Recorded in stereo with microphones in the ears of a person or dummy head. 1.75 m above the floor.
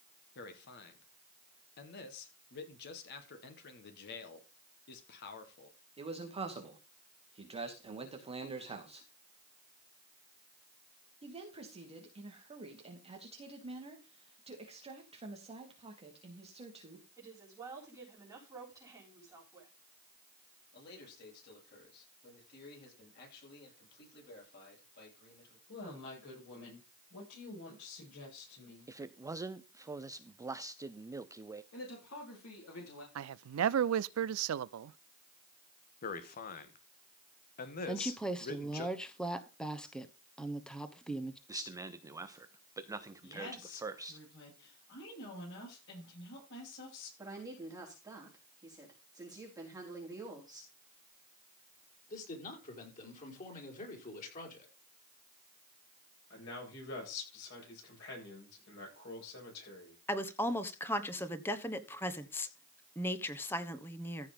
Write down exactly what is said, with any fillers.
Very fine. And this, written just after entering the jail, is powerful. It was impossible. He dressed and went to Philander's house. He then proceeded in a hurried and agitated manner to extract from a side pocket in his surtout. It is as well to give him enough rope to hang himself with. A later stage still occurs, when the theory has been actually and completely verified by agreement with... Well, my good woman, what do you want to suggest to me? If it wasn't for this blasted Milky Way... And the topography of intellect... I have never whispered a syllable. Very fine. And this... Then she placed a large flat basket on the top of the image. This demanded new effort, but nothing compared yes, to the first. Replied, I know enough and can help myself... But I needn't ask that, he said, since you've been handling the oars. This did not prevent them from forming a very foolish project. And now he rests beside his companions in that coral cemetery. I was almost conscious of a definite presence, nature silently near.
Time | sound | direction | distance
0.3 | a man speaking | 55° left (ahead or behind) | 1.7 m
6.0 | a man speaking | 30° right (ahead or behind) | 2 m
11.2 | a woman speaking | 30° right (ahead or behind) | 3 m
17.2 | a woman speaking | 15° right (ahead or behind) | 5 m
20.7 | a man speaking | 55° left (ahead or behind) | 8.5 m
25.7 | a woman speaking | 70° left (ahead or behind) | 6.5 m
28.9 | a man speaking | 15° right (ahead or behind) | 0.8 m
31.7 | a man speaking | 80° left | 4.5 m
33.1 | a man speaking | 80° right | 0.5 m
36.0 | a man speaking | 50° left (ahead or behind) | 1.6 m
37.9 | a woman speaking | centre (ahead or behind) | 1.0 m
41.5 | a man speaking | 15° right (ahead or behind) | 1.4 m
43.2 | a woman speaking | 65° left (ahead or behind) | 8.5 m
47.2 | a woman speaking | 15° right (ahead or behind) | 4.5 m
52.1 | a man speaking | 45° left (ahead or behind) | 5.5 m
56.3 | a man speaking | 60° left (ahead or behind) | 8 m
60.1 | a woman speaking | 10° left (ahead or behind) | 1.1 m